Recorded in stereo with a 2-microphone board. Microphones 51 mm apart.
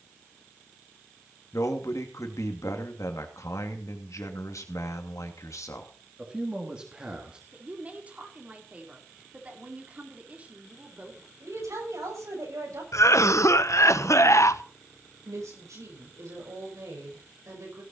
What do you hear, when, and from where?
1.5 s a man speaking: 85° left, 2.5 m
6.2 s a man speaking: 20° right (ahead or behind), 3 m
7.5 s a woman speaking: 30° right (ahead or behind), 3.5 m
11.4 s a woman speaking: 85° right, 7.5 m
12.9 s a cough: 70° left (ahead or behind), 0.9 m
15.2 s a woman speaking: 85° right, 6 m